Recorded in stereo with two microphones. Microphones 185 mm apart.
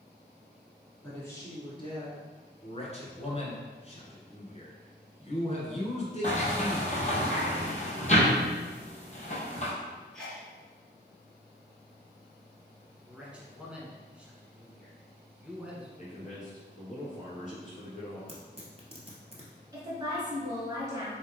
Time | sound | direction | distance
1.0 | a woman speaking | 10° left (ahead or behind) | 1.6 m
2.6 | a man speaking | 35° left (ahead or behind) | 1.3 m
6.2 | a sliding door | 40° left (ahead or behind) | 1.3 m
10.1 | a sneeze | 5° left (ahead or behind) | 1.2 m
13.1 | a man speaking | 5° right (ahead or behind) | 1.1 m
16.0 | a man speaking | 35° left (ahead or behind) | 2 m
18.3 | tearing paper | 35° right (ahead or behind) | 1.2 m
19.7 | a woman speaking | 20° right (ahead or behind) | 1.6 m